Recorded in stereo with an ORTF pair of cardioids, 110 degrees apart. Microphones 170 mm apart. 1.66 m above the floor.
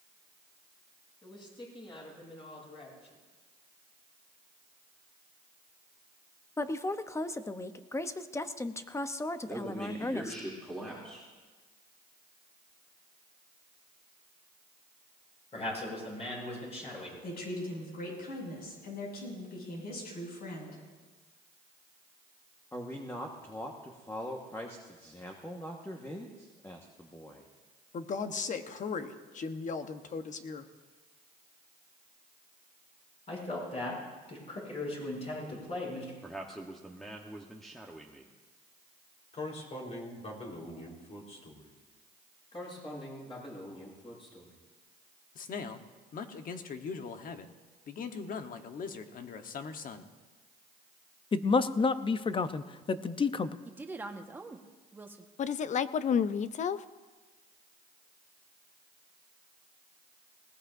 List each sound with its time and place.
1.2 s a woman speaking: 30° left, 8 m; by 3.2 s 40° left, 8 m
6.6 s a woman speaking: 15° left, 0.8 m
9.5 s a man speaking: 5° left, 3 m
15.5 s a man speaking: 40° left, 8.5 m
17.2 s a woman speaking: 65° left, 6.5 m
22.7 s a man speaking: 15° left, 1.4 m
27.9 s a woman speaking: 45° left, 1.1 m
33.3 s a man speaking: 40° left, 7.5 m
36.2 s a man speaking: straight ahead, 1.1 m
39.3 s a man speaking: 40° left, 4 m
42.5 s a man speaking: 30° left, 8.5 m
45.4 s a man speaking: 55° left, 1.2 m
51.3 s a man speaking: 30° left, 0.7 m
53.6 s a woman speaking: 10° right, 1.3 m
55.4 s a woman speaking: 45° left, 0.6 m